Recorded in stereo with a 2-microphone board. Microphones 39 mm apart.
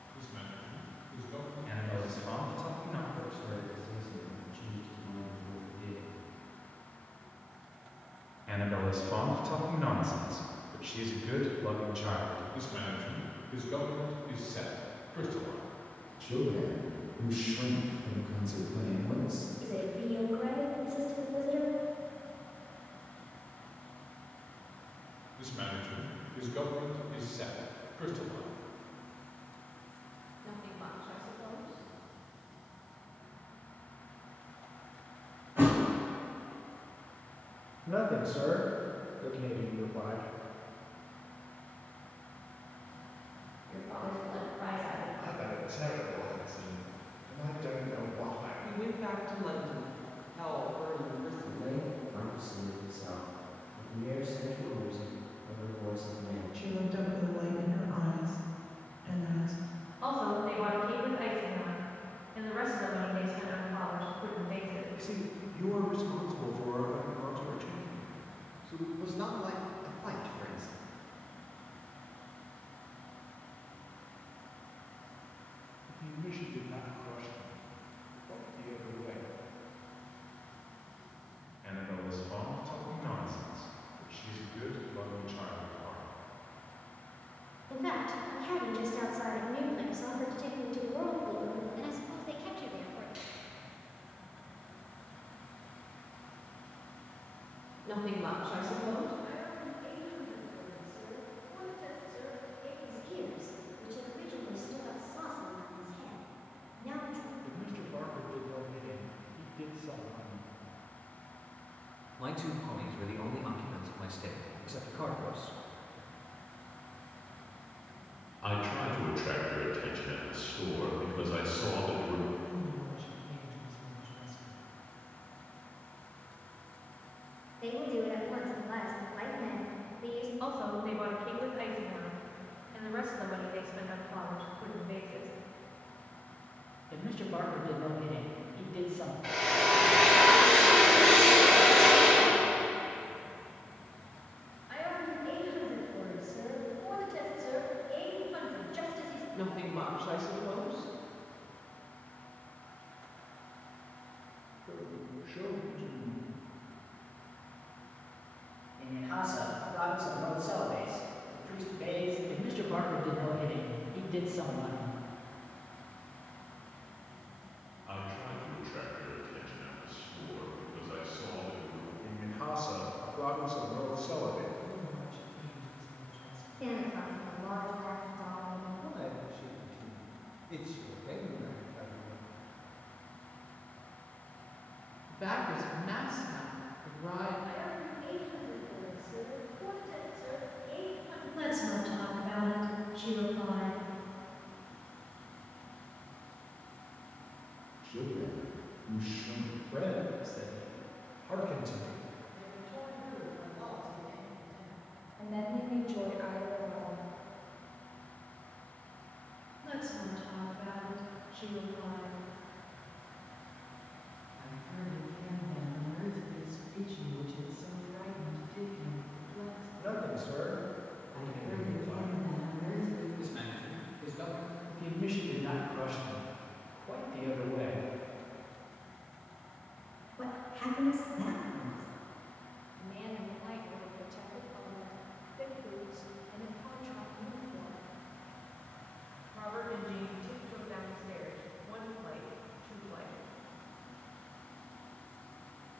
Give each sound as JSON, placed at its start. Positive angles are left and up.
{"t": 0.1, "sound": "a man speaking", "side_deg": -40, "distance_m": 1.9}
{"t": 1.6, "sound": "a man speaking", "side_deg": 15, "distance_m": 1.1}
{"t": 3.1, "sound": "a man speaking", "side_deg": 20, "distance_m": 1.4}
{"t": 8.5, "sound": "a man speaking", "side_deg": -20, "distance_m": 0.9}
{"t": 12.5, "sound": "a man speaking", "side_deg": 20, "distance_m": 1.3}
{"t": 16.2, "sound": "a man speaking", "side_deg": -20, "distance_m": 1.9}
{"t": 19.6, "sound": "a woman speaking", "side_deg": -20, "distance_m": 1.8}
{"t": 25.4, "sound": "a man speaking", "side_deg": -10, "distance_m": 1.2}
{"t": 30.4, "sound": "a woman speaking", "side_deg": -45, "distance_m": 1.6}
{"t": 35.6, "sound": "a thud", "side_deg": -65, "distance_m": 0.8}
{"t": 37.9, "sound": "a man speaking", "side_deg": -25, "distance_m": 0.9}
{"t": 43.7, "sound": "a woman speaking", "side_deg": -10, "distance_m": 1.6}
{"t": 45.1, "sound": "a man speaking", "side_deg": -35, "distance_m": 1.8}
{"t": 48.6, "sound": "a woman speaking", "side_deg": 15, "distance_m": 0.9}
{"t": 51.4, "sound": "a man speaking", "side_deg": -45, "distance_m": 1.8}
{"t": 56.5, "sound": "a woman speaking", "side_deg": -10, "distance_m": 1.6}
{"t": 60.0, "sound": "a woman speaking", "side_deg": -25, "distance_m": 1.4}
{"t": 65.0, "sound": "a man speaking", "side_deg": 15, "distance_m": 0.8}
{"t": 69.0, "sound": "a man speaking", "side_deg": -25, "distance_m": 1.1}
{"t": 75.9, "sound": "a man speaking", "side_deg": 20, "distance_m": 0.9}
{"t": 81.6, "sound": "a man speaking", "side_deg": 25, "distance_m": 1.1}
{"t": 87.7, "sound": "a woman speaking", "side_deg": 20, "distance_m": 1.0}
{"t": 91.8, "sound": "a woman speaking", "side_deg": -10, "distance_m": 0.9}
{"t": 93.2, "sound": "a finger snap", "side_deg": -25, "distance_m": 1.6}
{"t": 97.8, "sound": "a woman speaking", "side_deg": -20, "distance_m": 0.9}
{"t": 99.2, "sound": "a woman speaking", "side_deg": 25, "distance_m": 1.2}
{"t": 102.8, "sound": "a woman speaking", "side_deg": -35, "distance_m": 1.7}
{"t": 107.4, "sound": "a man speaking", "side_deg": -35, "distance_m": 0.9}
{"t": 112.2, "sound": "a man speaking", "side_deg": -25, "distance_m": 0.8}
{"t": 118.4, "sound": "a man speaking", "side_deg": 20, "distance_m": 1.3}
{"t": 122.4, "sound": "a woman speaking", "side_deg": -10, "distance_m": 1.4}
{"t": 127.6, "sound": "a woman speaking", "side_deg": 15, "distance_m": 0.9}
{"t": 130.4, "sound": "a woman speaking", "side_deg": -30, "distance_m": 1.0}
{"t": 136.9, "sound": "a man speaking", "side_deg": 30, "distance_m": 1.0}
{"t": 139.2, "sound": "a drill", "side_deg": 0, "distance_m": 1.8}
{"t": 144.7, "sound": "a woman speaking", "side_deg": 5, "distance_m": 1.5}
{"t": 149.3, "sound": "a woman speaking", "side_deg": 5, "distance_m": 1.0}
{"t": 154.7, "sound": "a man speaking", "side_deg": -5, "distance_m": 1.2}
{"t": 158.8, "sound": "a man speaking", "side_deg": -35, "distance_m": 1.5}
{"t": 162.3, "sound": "a man speaking", "side_deg": -20, "distance_m": 1.2}
{"t": 167.9, "sound": "a man speaking", "side_deg": -40, "distance_m": 1.4}
{"t": 172.0, "sound": "a man speaking", "side_deg": 25, "distance_m": 0.9}
{"t": 174.5, "sound": "a woman speaking", "side_deg": 15, "distance_m": 1.3}
{"t": 176.6, "sound": "a woman speaking", "side_deg": -10, "distance_m": 0.9}
{"t": 178.8, "sound": "a man speaking", "side_deg": -25, "distance_m": 0.9}
{"t": 185.1, "sound": "a woman speaking", "side_deg": 20, "distance_m": 0.8}
{"t": 187.4, "sound": "a woman speaking", "side_deg": -25, "distance_m": 2.0}
{"t": 191.3, "sound": "a woman speaking", "side_deg": 0, "distance_m": 1.3}
{"t": 197.8, "sound": "a man speaking", "side_deg": -20, "distance_m": 1.3}
{"t": 199.7, "sound": "a man speaking", "side_deg": 5, "distance_m": 0.9}
{"t": 202.3, "sound": "a man speaking", "side_deg": -30, "distance_m": 1.9}
{"t": 205.2, "sound": "a woman speaking", "side_deg": 10, "distance_m": 1.2}
{"t": 209.6, "sound": "a woman speaking", "side_deg": 20, "distance_m": 1.0}
{"t": 214.4, "sound": "a woman speaking", "side_deg": -25, "distance_m": 1.4}
{"t": 219.8, "sound": "a man speaking", "side_deg": 10, "distance_m": 1.1}
{"t": 221.1, "sound": "a woman speaking", "side_deg": 40, "distance_m": 1.5}
{"t": 223.2, "sound": "a man speaking", "side_deg": -25, "distance_m": 1.6}
{"t": 224.7, "sound": "a man speaking", "side_deg": 0, "distance_m": 1.1}
{"t": 230.2, "sound": "a woman speaking", "side_deg": 10, "distance_m": 1.6}
{"t": 232.8, "sound": "a woman speaking", "side_deg": -5, "distance_m": 0.9}
{"t": 239.3, "sound": "a woman speaking", "side_deg": -40, "distance_m": 1.2}